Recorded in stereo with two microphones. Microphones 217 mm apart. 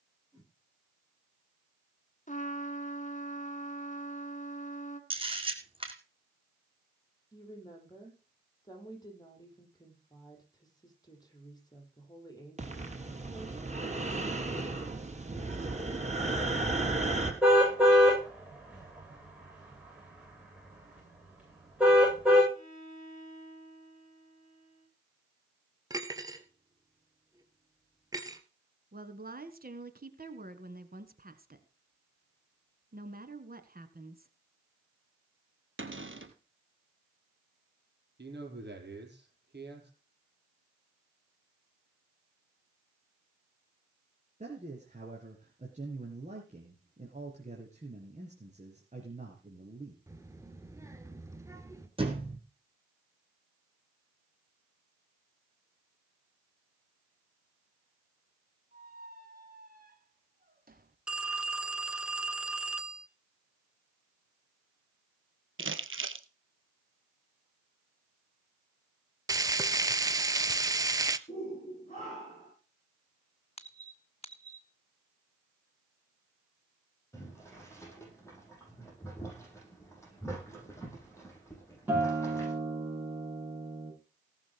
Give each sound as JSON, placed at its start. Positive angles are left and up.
{"t": 0.3, "sound": "a whoosh", "side_deg": 25, "distance_m": 9.5}
{"t": 2.3, "sound": "a trumpet", "side_deg": 35, "distance_m": 1.3}
{"t": 5.1, "sound": "a camera shutter", "side_deg": -25, "distance_m": 2.0}
{"t": 7.3, "sound": "a woman speaking", "side_deg": 20, "distance_m": 6.5}
{"t": 12.6, "sound": "breathing", "side_deg": -30, "distance_m": 3.0}
{"t": 17.4, "sound": "a car horn", "side_deg": -5, "distance_m": 8.5}
{"t": 22.5, "sound": "a violin", "side_deg": 35, "distance_m": 4.5}
{"t": 25.9, "sound": "cutlery clinking", "side_deg": -15, "distance_m": 1.7}
{"t": 28.9, "sound": "a woman speaking", "side_deg": -45, "distance_m": 1.6}
{"t": 35.8, "sound": "a cupboard door", "side_deg": -65, "distance_m": 2.0}
{"t": 38.2, "sound": "a man speaking", "side_deg": -50, "distance_m": 5.0}
{"t": 44.4, "sound": "a man speaking", "side_deg": -35, "distance_m": 3.0}
{"t": 50.1, "sound": "a child speaking", "side_deg": -15, "distance_m": 1.9}
{"t": 52.0, "sound": "a thud", "side_deg": -25, "distance_m": 3.0}
{"t": 58.7, "sound": "a squeak", "side_deg": -40, "distance_m": 2.5}
{"t": 61.1, "sound": "a phone ringing", "side_deg": -5, "distance_m": 1.0}
{"t": 65.6, "sound": "crumpling", "side_deg": -70, "distance_m": 1.1}
{"t": 69.3, "sound": "frying", "side_deg": -15, "distance_m": 0.7}
{"t": 71.3, "sound": "a shout", "side_deg": 35, "distance_m": 7.0}
{"t": 73.6, "sound": "a squeak", "side_deg": 30, "distance_m": 0.8}
{"t": 77.1, "sound": "boiling", "side_deg": 15, "distance_m": 8.0}
{"t": 81.9, "sound": "a guitar", "side_deg": -10, "distance_m": 6.5}